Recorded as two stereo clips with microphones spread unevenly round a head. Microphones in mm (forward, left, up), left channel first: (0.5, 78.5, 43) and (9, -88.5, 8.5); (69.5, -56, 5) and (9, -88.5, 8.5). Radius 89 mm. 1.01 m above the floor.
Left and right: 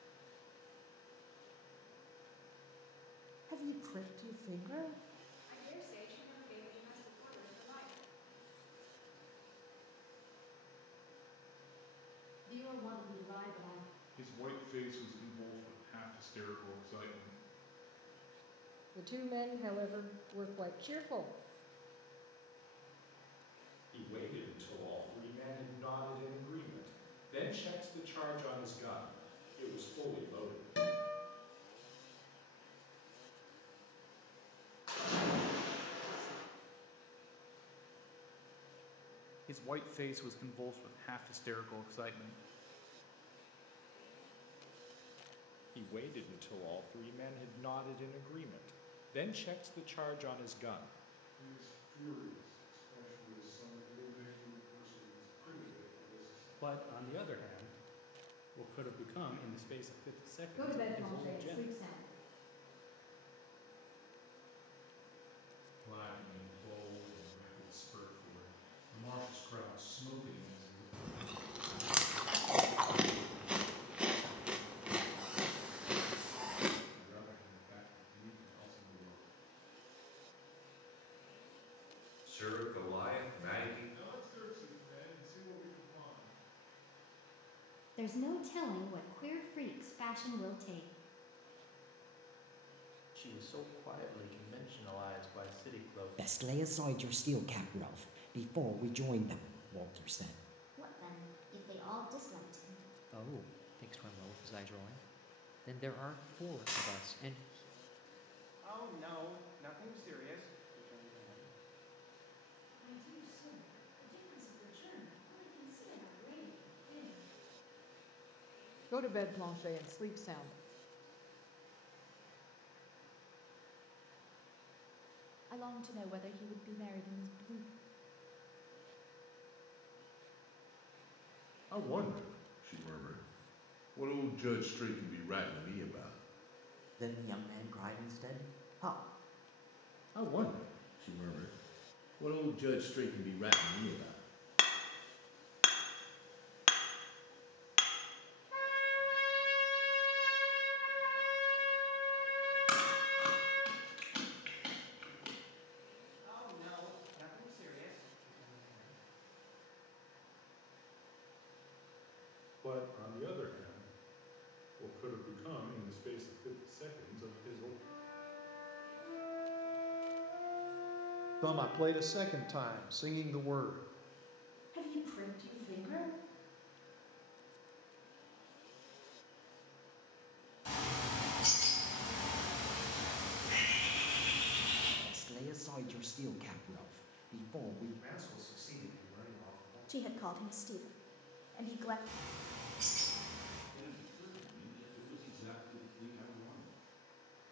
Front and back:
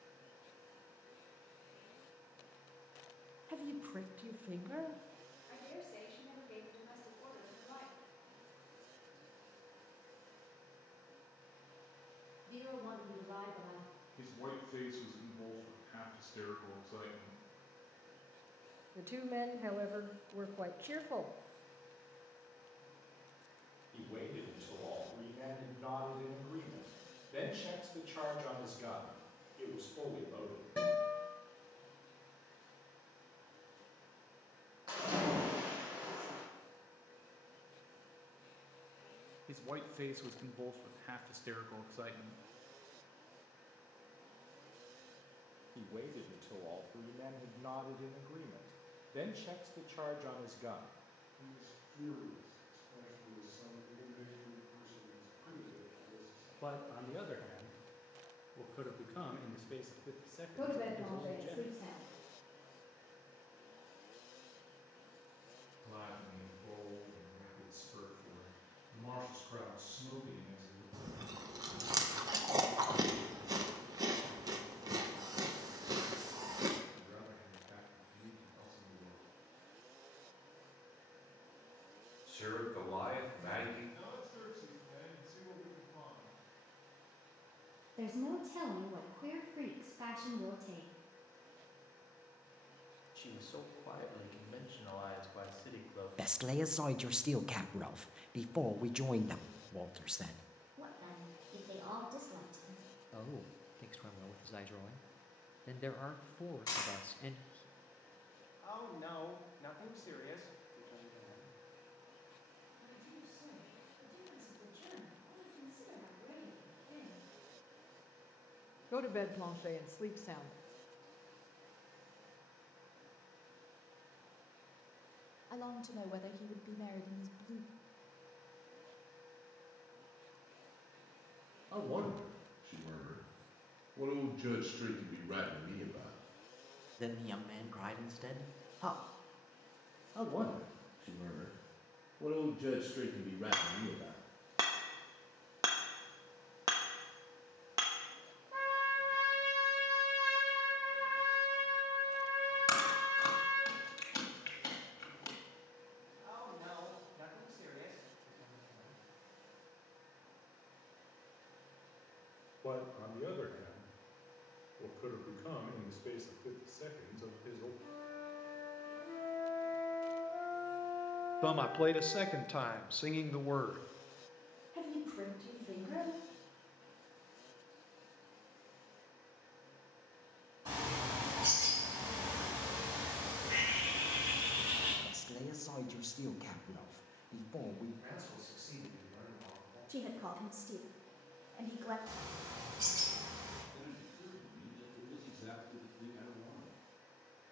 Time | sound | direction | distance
3.5 | a woman speaking | 105° right | 0.7 m
5.5 | a woman speaking | 80° left | 2.5 m
12.4 | a woman speaking | 160° left | 3 m
14.2 | a man speaking | 45° left | 1.3 m
18.9 | a woman speaking | 115° right | 0.6 m
23.9 | a man speaking | 120° left | 3 m
30.8 | a guitar | 105° left | 1.4 m
34.9 | a splash | 155° left | 3.5 m
39.5 | a man speaking | 175° left | 0.5 m
45.8 | a man speaking | 145° left | 0.6 m
51.4 | a man speaking | 155° left | 4 m
56.6 | a man speaking | 85° left | 0.9 m
60.6 | a woman speaking | 100° left | 1.2 m
65.8 | a man speaking | 160° left | 5 m
70.9 | chewing | 160° right | 0.6 m
76.9 | a man speaking | 160° right | 3 m
82.3 | a man speaking | 85° left | 3.5 m
83.9 | a man speaking | 100° left | 3.5 m
88.0 | a woman speaking | 155° left | 0.6 m
93.2 | a man speaking | 25° left | 1.4 m
96.2 | a man speaking | 70° right | 0.6 m
100.8 | a woman speaking | 155° right | 1.6 m
103.1 | a man speaking | 10° right | 0.6 m
106.7 | a dropped coin | 10° left | 2 m
108.6 | a man speaking | 5° right | 1.6 m
112.7 | a woman speaking | 160° left | 4 m
118.9 | a woman speaking | 15° left | 0.6 m
125.5 | a woman speaking | 5° right | 0.7 m
131.7 | a man speaking | 175° left | 1.0 m
137.0 | a man speaking | 75° right | 0.9 m
140.2 | a man speaking | 120° left | 0.7 m
143.5 | hammering | 145° left | 0.8 m
148.5 | a trumpet | 155° left | 4 m
152.7 | chewing | straight ahead | 1.9 m
156.2 | a man speaking | 135° right | 2.5 m
162.6 | a man speaking | straight ahead | 2.5 m
167.8 | a flute | 45° left | 2.5 m
171.4 | a man speaking | 35° right | 0.7 m
174.7 | a woman speaking | 125° left | 2.5 m
180.7 | a bird | 155° left | 4 m
185.0 | a man speaking | 5° right | 1.0 m
188.0 | a man speaking | 175° right | 3.5 m
189.9 | a woman speaking | 170° left | 0.8 m
192.1 | a bird | 140° right | 1.6 m
193.7 | a man speaking | 75° left | 4 m